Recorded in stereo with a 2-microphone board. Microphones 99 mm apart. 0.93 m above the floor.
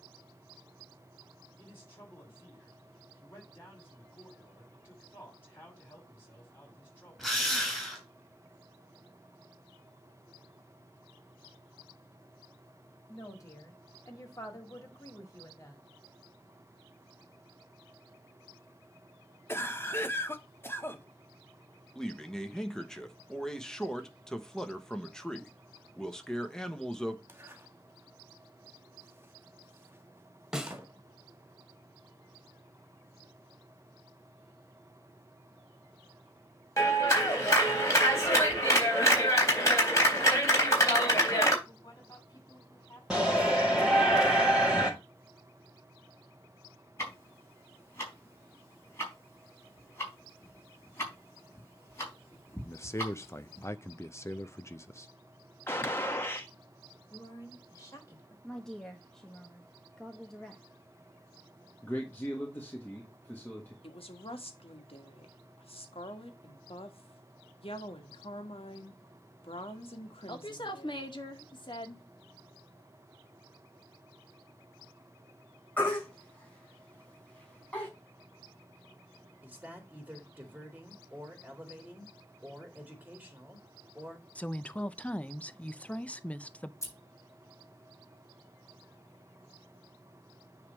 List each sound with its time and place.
1.6 s a man speaking: 25° left (ahead or behind), 6 m
7.2 s a drill: 5° left (ahead or behind), 3.5 m
13.1 s a woman speaking: 35° left (ahead or behind), 2 m
19.5 s a cough: 25° left (ahead or behind), 1.1 m
21.9 s a man speaking: 5° left (ahead or behind), 1.2 m
27.3 s a zipper: 25° right (ahead or behind), 1.8 m
30.5 s a snare drum: 5° right (ahead or behind), 1.4 m
36.8 s a clap: 30° left (ahead or behind), 4 m
41.7 s a woman speaking: 35° left (ahead or behind), 5.5 m
43.1 s a shout: 5° right (ahead or behind), 2 m
47.0 s ticking: 25° left (ahead or behind), 4 m
52.6 s a man speaking: 25° left (ahead or behind), 0.5 m
55.7 s a gunshot: 25° left (ahead or behind), 1.4 m
57.1 s a woman speaking: 30° left (ahead or behind), 4 m
58.4 s a woman speaking: 5° left (ahead or behind), 1.5 m
61.8 s a man speaking: 20° left (ahead or behind), 1.8 m
63.8 s a woman speaking: 70° left (ahead or behind), 1.7 m
70.3 s a woman speaking: 50° left (ahead or behind), 2.0 m
75.8 s a baby crying: 15° left (ahead or behind), 5.5 m
79.4 s a woman speaking: 15° right (ahead or behind), 2.5 m
84.3 s a woman speaking: 15° left (ahead or behind), 0.6 m
86.8 s scissors: 30° left (ahead or behind), 3.5 m